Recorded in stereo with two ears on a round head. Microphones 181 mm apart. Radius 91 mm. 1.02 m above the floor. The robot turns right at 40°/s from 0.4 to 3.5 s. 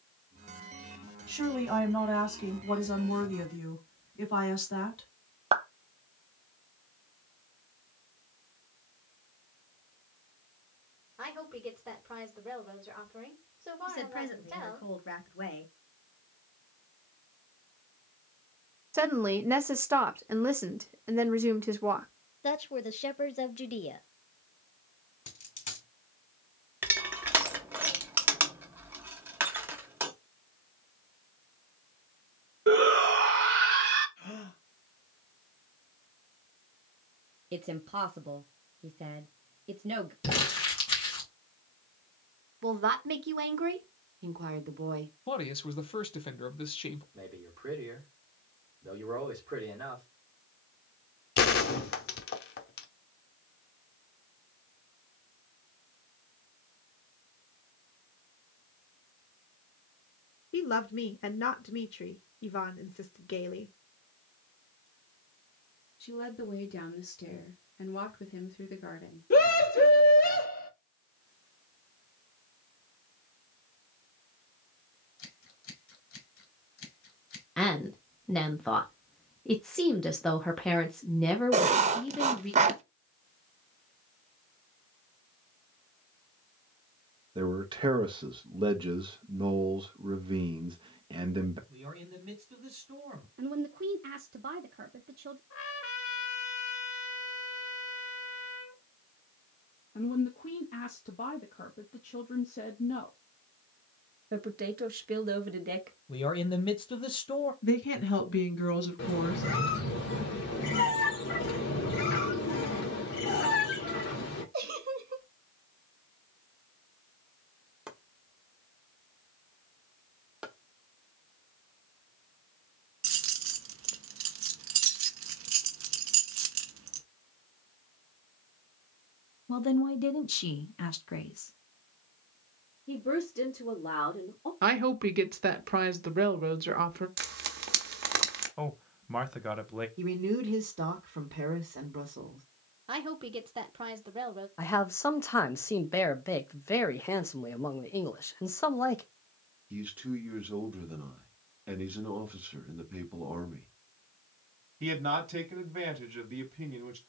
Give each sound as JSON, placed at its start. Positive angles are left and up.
{"t": 1.3, "sound": "a woman speaking", "azimuth_deg": -25, "distance_m": 2.5}
{"t": 5.5, "sound": "a clap", "side_deg": -30, "distance_m": 0.6}
{"t": 11.2, "sound": "a woman speaking", "side_deg": -5, "distance_m": 2.0}
{"t": 13.9, "sound": "a woman speaking", "side_deg": 65, "distance_m": 1.4}
{"t": 18.9, "sound": "a woman speaking", "side_deg": -10, "distance_m": 0.5}
{"t": 22.4, "sound": "a woman speaking", "side_deg": 35, "distance_m": 0.5}
{"t": 25.3, "sound": "a dropped coin", "side_deg": 35, "distance_m": 3.0}
{"t": 26.8, "sound": "crushing", "side_deg": -10, "distance_m": 0.8}
{"t": 32.7, "sound": "a shout", "side_deg": -55, "distance_m": 1.3}
{"t": 34.2, "sound": "a gasp", "side_deg": 45, "distance_m": 0.9}
{"t": 37.5, "sound": "a woman speaking", "side_deg": -30, "distance_m": 0.7}
{"t": 40.2, "sound": "crumpling", "side_deg": 25, "distance_m": 2.5}
{"t": 42.6, "sound": "a woman speaking", "side_deg": -55, "distance_m": 0.9}
{"t": 45.3, "sound": "a man speaking", "side_deg": 30, "distance_m": 0.8}
{"t": 47.1, "sound": "a man speaking", "side_deg": -20, "distance_m": 2.0}
{"t": 51.4, "sound": "a gunshot", "side_deg": 50, "distance_m": 0.9}
{"t": 60.5, "sound": "a woman speaking", "side_deg": 60, "distance_m": 0.6}
{"t": 66.0, "sound": "a woman speaking", "side_deg": 50, "distance_m": 1.1}
{"t": 69.3, "sound": "a scream", "side_deg": 45, "distance_m": 1.5}
{"t": 75.2, "sound": "scissors", "side_deg": 70, "distance_m": 2.5}
{"t": 77.6, "sound": "a woman speaking", "side_deg": 0, "distance_m": 0.7}
{"t": 81.5, "sound": "writing", "side_deg": -35, "distance_m": 0.7}
{"t": 87.3, "sound": "a man speaking", "side_deg": -25, "distance_m": 1.1}
{"t": 91.7, "sound": "a man speaking", "side_deg": -35, "distance_m": 2.5}
{"t": 93.4, "sound": "a woman speaking", "side_deg": -50, "distance_m": 0.5}
{"t": 95.5, "sound": "a trumpet", "side_deg": 70, "distance_m": 1.4}
{"t": 100.0, "sound": "a woman speaking", "side_deg": 40, "distance_m": 0.8}
{"t": 104.3, "sound": "a woman speaking", "side_deg": -45, "distance_m": 1.2}
{"t": 106.1, "sound": "a man speaking", "side_deg": 25, "distance_m": 0.7}
{"t": 107.6, "sound": "a woman speaking", "side_deg": 60, "distance_m": 1.2}
{"t": 109.0, "sound": "a squeak", "side_deg": 50, "distance_m": 1.8}
{"t": 114.5, "sound": "a giggle", "side_deg": -50, "distance_m": 0.9}
{"t": 117.9, "sound": "chopping", "side_deg": -5, "distance_m": 1.0}
{"t": 123.0, "sound": "keys jangling", "side_deg": -70, "distance_m": 0.5}
{"t": 129.5, "sound": "a woman speaking", "side_deg": 75, "distance_m": 0.6}
{"t": 132.9, "sound": "a woman speaking", "side_deg": 30, "distance_m": 2.5}
{"t": 134.6, "sound": "a woman speaking", "side_deg": -50, "distance_m": 0.7}
{"t": 137.2, "sound": "frying", "side_deg": -50, "distance_m": 0.8}
{"t": 138.6, "sound": "a man speaking", "side_deg": -5, "distance_m": 0.7}
{"t": 140.0, "sound": "a man speaking", "side_deg": -55, "distance_m": 0.9}
{"t": 142.9, "sound": "a woman speaking", "side_deg": -25, "distance_m": 0.6}
{"t": 144.6, "sound": "a man speaking", "side_deg": 10, "distance_m": 0.6}
{"t": 149.7, "sound": "a man speaking", "side_deg": -10, "distance_m": 1.2}
{"t": 154.8, "sound": "a man speaking", "side_deg": -35, "distance_m": 2.5}